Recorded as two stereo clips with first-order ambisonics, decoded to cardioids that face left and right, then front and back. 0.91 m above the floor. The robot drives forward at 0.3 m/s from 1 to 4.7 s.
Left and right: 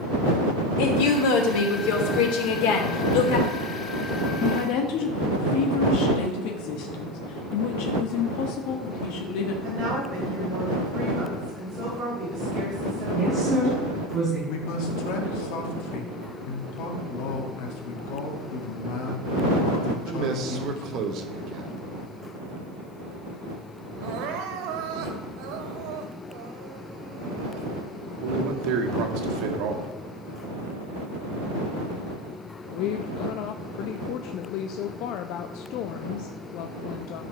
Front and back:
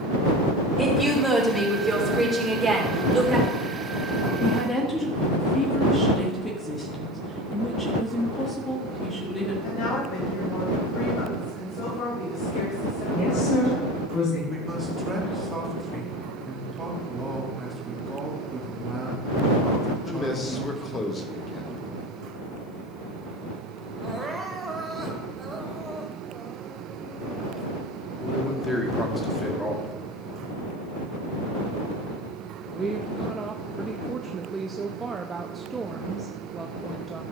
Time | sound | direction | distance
0.8 | a woman speaking | 85° left | 2.5 m
4.4 | a woman speaking | 75° left | 1.5 m
9.6 | a woman speaking | 25° right | 3.5 m
13.1 | a woman speaking | 10° right | 6 m
14.5 | a man speaking | 100° left | 2.5 m
20.0 | a man speaking | 60° right | 1.3 m
24.0 | crying | 100° right | 1.9 m
28.2 | a man speaking | 80° right | 2.0 m
32.7 | a woman speaking | 105° left | 0.6 m